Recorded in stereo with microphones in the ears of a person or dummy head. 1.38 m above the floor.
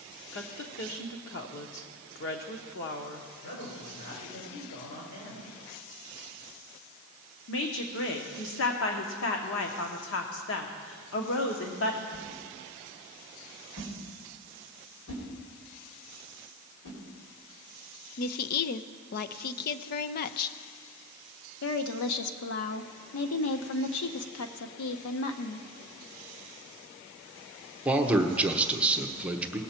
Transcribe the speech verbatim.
Cut the fish into cutlets, dredge with flour. Major Briggs, who sat by his fat wife on the top step, arose and buttoned. Missy Edith likes sea kids very much. Very delicious pilau, maybe made from the cheapest cuts of beef and mutton. Father Justice, said Fledgeby,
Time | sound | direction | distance
0.3 | a woman speaking | 60° left (ahead or behind) | 1.0 m
3.4 | a man speaking | 85° left | 4.5 m
7.5 | a woman speaking | 65° left (ahead or behind) | 1.0 m
12.1 | a whoosh | 80° left | 3.5 m
18.2 | a woman speaking | 55° left (ahead or behind) | 0.6 m
21.6 | a woman speaking | 70° left (ahead or behind) | 0.8 m
27.9 | a man speaking | centre (ahead or behind) | 0.8 m